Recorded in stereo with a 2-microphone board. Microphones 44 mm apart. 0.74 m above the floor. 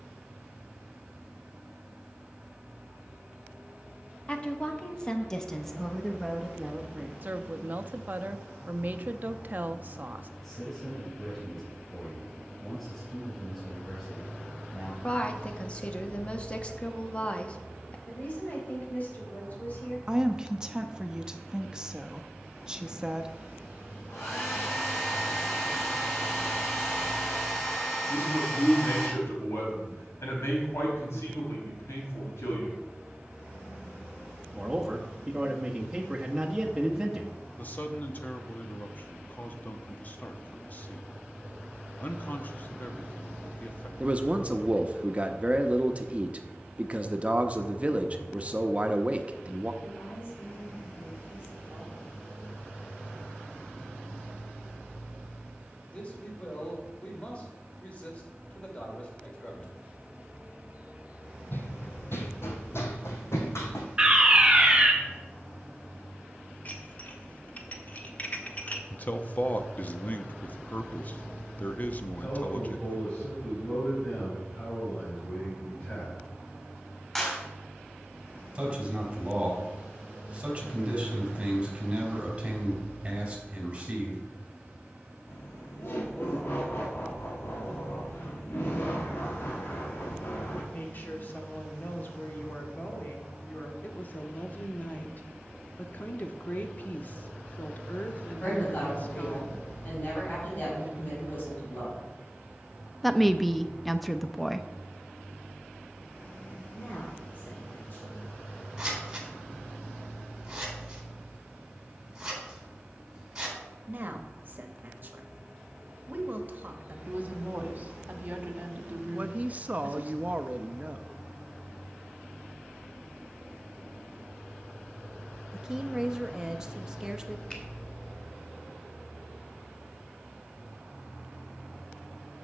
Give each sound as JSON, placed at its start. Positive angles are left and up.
{"t": 4.3, "sound": "a woman speaking", "side_deg": 30, "distance_m": 1.4}
{"t": 7.2, "sound": "a woman speaking", "side_deg": -40, "distance_m": 0.7}
{"t": 10.4, "sound": "a man speaking", "side_deg": 5, "distance_m": 4.5}
{"t": 15.0, "sound": "a woman speaking", "side_deg": 25, "distance_m": 0.9}
{"t": 18.1, "sound": "a woman speaking", "side_deg": 40, "distance_m": 4.0}
{"t": 20.1, "sound": "a woman speaking", "side_deg": -15, "distance_m": 0.8}
{"t": 24.1, "sound": "a hair dryer", "side_deg": 80, "distance_m": 4.0}
{"t": 28.1, "sound": "a man speaking", "side_deg": 75, "distance_m": 4.5}
{"t": 34.5, "sound": "a man speaking", "side_deg": -10, "distance_m": 1.4}
{"t": 37.6, "sound": "a man speaking", "side_deg": 40, "distance_m": 1.1}
{"t": 44.0, "sound": "a man speaking", "side_deg": -30, "distance_m": 0.8}
{"t": 49.8, "sound": "a woman speaking", "side_deg": 60, "distance_m": 2.5}
{"t": 55.9, "sound": "a man speaking", "side_deg": 30, "distance_m": 2.5}
{"t": 61.5, "sound": "running footsteps", "side_deg": 50, "distance_m": 1.2}
{"t": 64.0, "sound": "a fire alarm", "side_deg": -20, "distance_m": 1.8}
{"t": 66.7, "sound": "dishes clattering", "side_deg": 40, "distance_m": 1.1}
{"t": 68.9, "sound": "a man speaking", "side_deg": 40, "distance_m": 0.8}
{"t": 72.1, "sound": "a man speaking", "side_deg": 30, "distance_m": 4.5}
{"t": 77.2, "sound": "a clap", "side_deg": 15, "distance_m": 4.0}
{"t": 78.5, "sound": "a man speaking", "side_deg": -25, "distance_m": 4.0}
{"t": 85.3, "sound": "laughter", "side_deg": 60, "distance_m": 1.4}
{"t": 90.7, "sound": "a woman speaking", "side_deg": 45, "distance_m": 2.0}
{"t": 93.8, "sound": "a woman speaking", "side_deg": 40, "distance_m": 1.1}
{"t": 98.4, "sound": "a woman speaking", "side_deg": 45, "distance_m": 4.5}
{"t": 103.0, "sound": "a woman speaking", "side_deg": 5, "distance_m": 0.6}
{"t": 106.8, "sound": "a woman speaking", "side_deg": 50, "distance_m": 1.8}
{"t": 108.8, "sound": "scissors", "side_deg": -15, "distance_m": 4.5}
{"t": 113.9, "sound": "a woman speaking", "side_deg": -40, "distance_m": 1.1}
{"t": 117.1, "sound": "a woman speaking", "side_deg": -40, "distance_m": 1.2}
{"t": 119.1, "sound": "a woman speaking", "side_deg": -30, "distance_m": 0.5}
{"t": 125.5, "sound": "a woman speaking", "side_deg": -15, "distance_m": 0.7}
{"t": 127.5, "sound": "a finger snap", "side_deg": 20, "distance_m": 2.5}